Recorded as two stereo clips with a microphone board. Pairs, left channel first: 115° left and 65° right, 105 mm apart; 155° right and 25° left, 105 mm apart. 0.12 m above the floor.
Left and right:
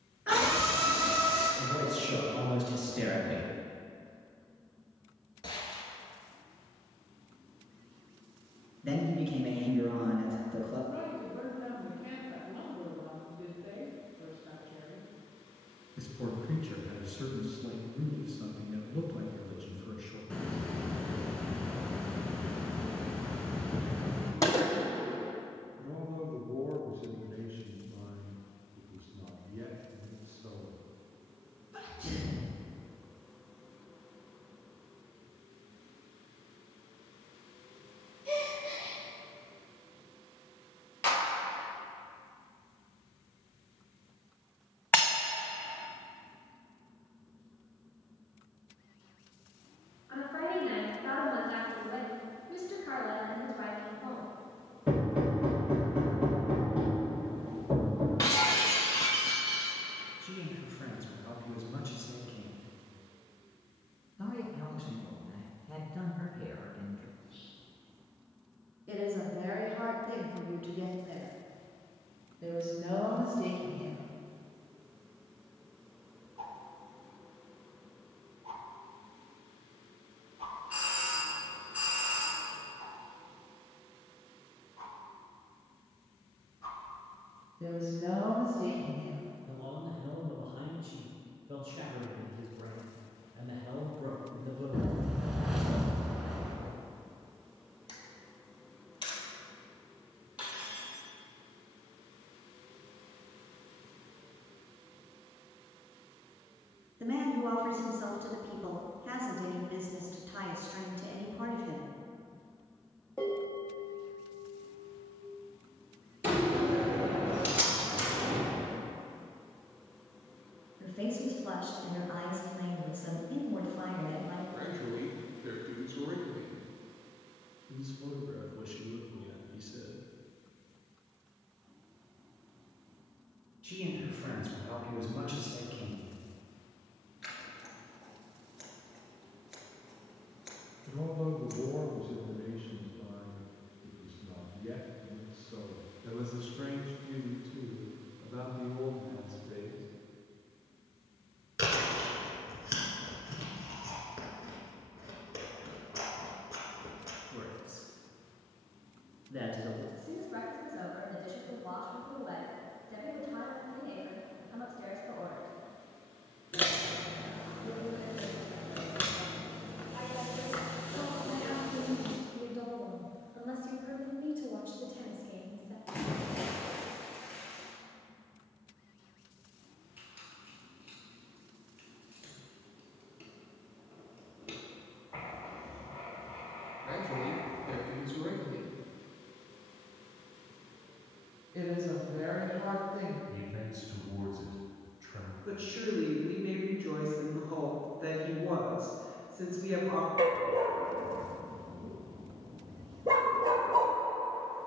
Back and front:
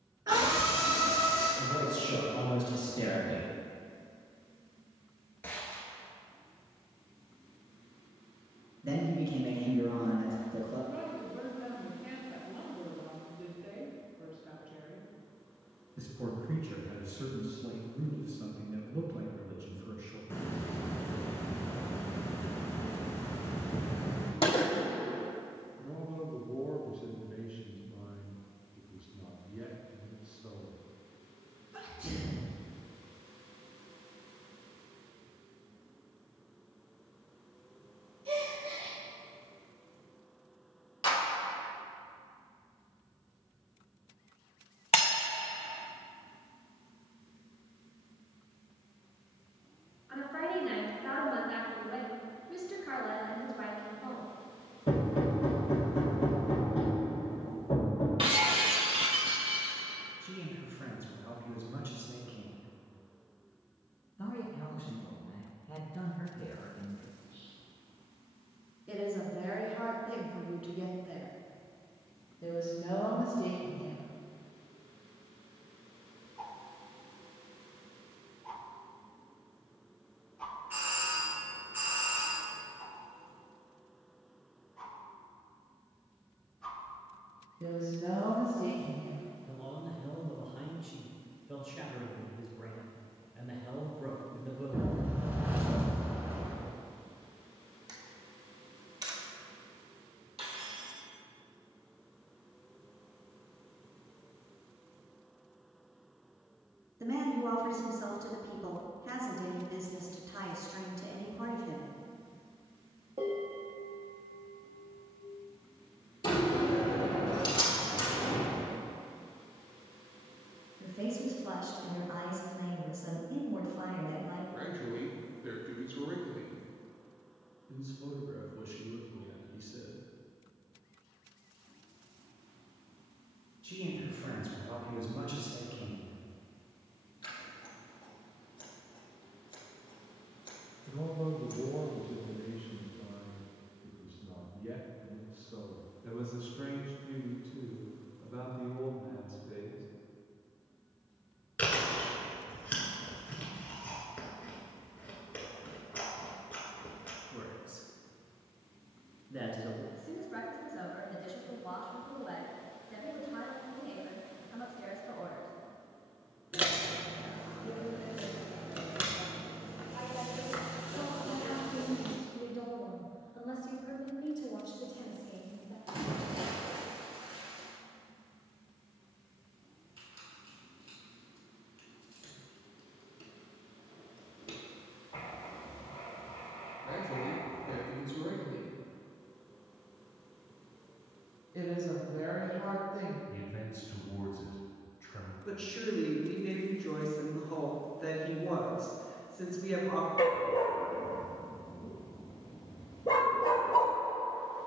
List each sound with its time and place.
0.3 s a scream: straight ahead, 1.6 m; by 1.5 s 35° left, 2.5 m
1.6 s a man speaking: 150° right, 1.6 m
5.4 s a gunshot: 135° left, 0.8 m
8.8 s a man speaking: 10° left, 1.4 m
10.9 s a woman speaking: 30° right, 1.3 m
16.0 s a man speaking: 15° left, 1.2 m
20.3 s a hiss: straight behind, 0.9 m
24.4 s a gunshot: 170° left, 1.4 m
25.8 s a man speaking: 40° right, 1.1 m
31.7 s a sneeze: 25° right, 1.2 m
38.2 s a gasp: 10° left, 2 m
41.0 s a clap: straight behind, 1.9 m
44.9 s breaking glass: 175° right, 1.1 m
50.1 s a woman speaking: 110° left, 1.6 m
54.9 s hammering: 145° right, 1.6 m
58.2 s breaking glass: 55° left, 1.0 m
60.2 s a man speaking: 70° left, 1.3 m
64.2 s a man speaking: 175° left, 1.2 m
67.2 s whispering: 165° right, 1.5 m
68.9 s a woman speaking: 30° right, 1.3 m
72.4 s a woman speaking: 145° right, 1.8 m
76.4 s a whoosh: 80° right, 0.9 m
80.7 s a doorbell: 10° right, 1.9 m
82.8 s a whoosh: 125° left, 1.3 m
87.6 s a woman speaking: 15° right, 2 m
89.5 s a man speaking: 60° right, 1.3 m
94.7 s a whoosh: 15° left, 0.8 m
97.9 s a camera shutter: 70° left, 1.0 m
100.4 s cutlery clinking: 10° left, 2 m
107.0 s a woman speaking: 10° right, 1.2 m
113.2 s a bell: 30° left, 2 m
116.2 s a door slam: 135° right, 1.7 m
120.8 s a woman speaking: 50° left, 1.6 m
124.5 s a man speaking: 35° right, 1.2 m
127.7 s a man speaking: 5° left, 1.4 m
133.6 s a man speaking: 10° left, 2 m
137.2 s scissors: 155° right, 1.6 m
140.9 s a man speaking: 55° left, 1.2 m
146.0 s a man speaking: 5° right, 1.4 m
151.6 s chewing: 100° right, 1.4 m
157.3 s a man speaking: 25° right, 1.0 m
159.9 s a woman speaking: 70° right, 1.8 m
166.5 s dishes clattering: 70° left, 0.9 m
171.3 s a woman speaking: 175° left, 1.9 m
175.9 s a splash: 40° left, 0.9 m
180.0 s a squeak: 5° left, 1.1 m
185.1 s writing: 175° left, 2 m
186.8 s a man speaking: 35° left, 2 m
191.5 s a woman speaking: 10° right, 1.9 m
193.3 s a man speaking: 105° right, 1.5 m
195.4 s a woman speaking: 85° right, 1.5 m
200.2 s a dog barking: 115° right, 0.6 m